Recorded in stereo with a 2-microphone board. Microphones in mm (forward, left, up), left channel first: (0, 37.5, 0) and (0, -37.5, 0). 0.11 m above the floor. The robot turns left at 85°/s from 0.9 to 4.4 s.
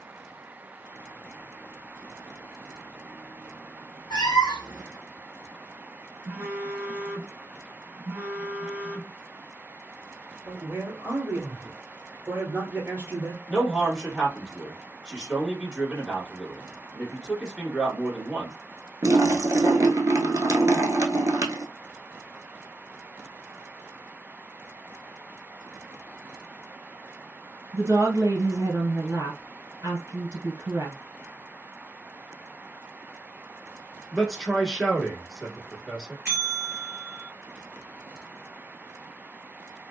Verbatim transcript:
Where are we in here? For I have not yet asked you that. No harm should happen to her. She should only be driven about a little. And if he took his finger out more than once... The dog laid his head on her lap, asking to be correct. Let's try shouting, said the professor.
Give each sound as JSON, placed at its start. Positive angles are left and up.
{"t": 4.1, "sound": "a cat meowing", "side_deg": 65, "distance_m": 0.9}
{"t": 6.2, "sound": "a phone buzzing", "side_deg": -25, "distance_m": 0.6}
{"t": 10.4, "sound": "a man speaking", "side_deg": -25, "distance_m": 1.5}
{"t": 13.5, "sound": "a man speaking", "side_deg": -10, "distance_m": 1.7}
{"t": 19.0, "sound": "a splash", "side_deg": -45, "distance_m": 0.6}
{"t": 27.7, "sound": "a woman speaking", "side_deg": -45, "distance_m": 1.5}
{"t": 34.1, "sound": "a man speaking", "side_deg": 0, "distance_m": 1.1}
{"t": 36.2, "sound": "a bell", "side_deg": -15, "distance_m": 2.0}